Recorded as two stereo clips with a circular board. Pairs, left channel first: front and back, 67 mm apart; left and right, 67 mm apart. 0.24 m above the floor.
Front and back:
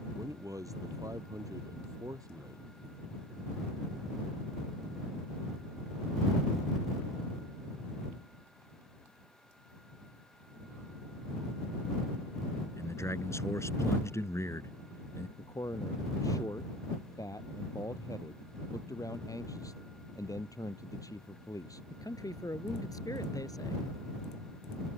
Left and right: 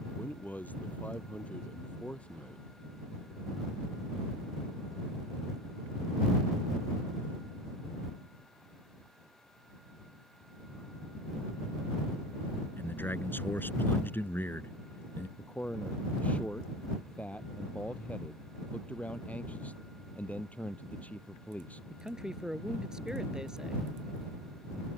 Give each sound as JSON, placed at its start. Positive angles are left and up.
{"t": 0.1, "sound": "a man speaking", "azimuth_deg": 150}
{"t": 12.8, "sound": "a man speaking", "azimuth_deg": 35}
{"t": 15.4, "sound": "a man speaking", "azimuth_deg": 25}
{"t": 21.9, "sound": "a man speaking", "azimuth_deg": -10}